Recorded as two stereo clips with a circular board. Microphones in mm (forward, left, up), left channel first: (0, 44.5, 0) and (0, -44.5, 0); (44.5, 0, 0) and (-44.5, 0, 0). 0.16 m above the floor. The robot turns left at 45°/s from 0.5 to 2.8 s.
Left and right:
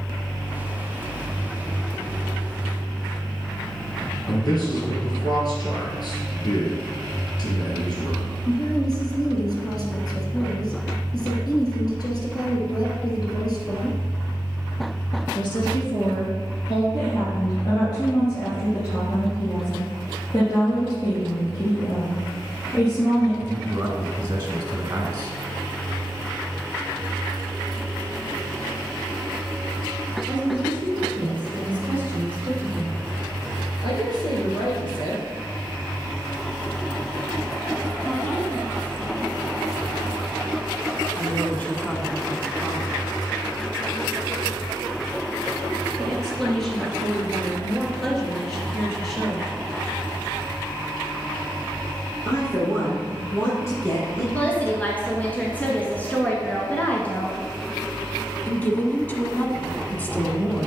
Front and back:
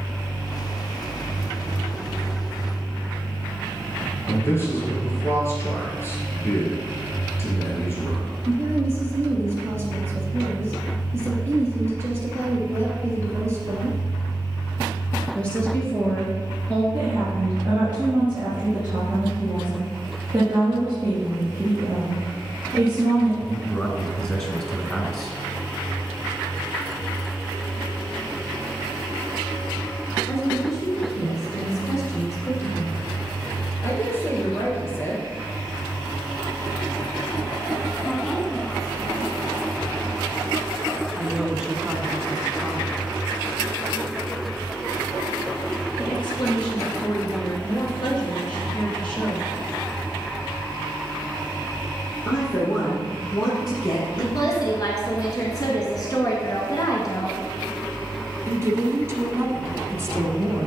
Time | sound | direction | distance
4.3 | a man speaking | 60° left | 3 m
8.5 | a woman speaking | 125° left | 2.5 m
15.3 | a woman speaking | 75° left | 3 m
16.9 | a woman speaking | 115° left | 3 m
23.4 | a man speaking | 50° right | 1.7 m
30.3 | a woman speaking | 35° right | 1.5 m
33.8 | a man speaking | 60° left | 3 m
38.0 | a woman speaking | 70° left | 1.5 m
41.2 | a woman speaking | 125° left | 1.0 m
46.0 | a woman speaking | 5° left | 3 m
52.2 | a woman speaking | 35° left | 4 m
54.3 | a woman speaking | 25° left | 1.6 m
58.5 | a woman speaking | 145° left | 1.3 m